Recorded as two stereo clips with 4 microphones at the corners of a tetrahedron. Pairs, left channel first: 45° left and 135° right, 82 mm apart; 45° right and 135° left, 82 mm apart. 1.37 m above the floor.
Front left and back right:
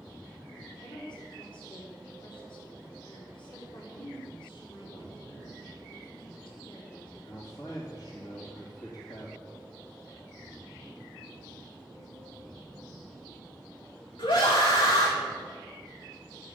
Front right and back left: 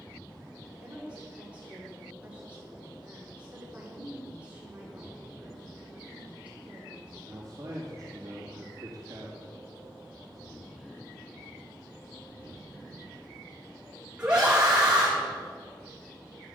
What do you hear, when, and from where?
0.8 s a woman speaking: 60° left, 4.5 m
7.2 s a man speaking: 85° left, 3.5 m
14.2 s a scream: 55° left, 2 m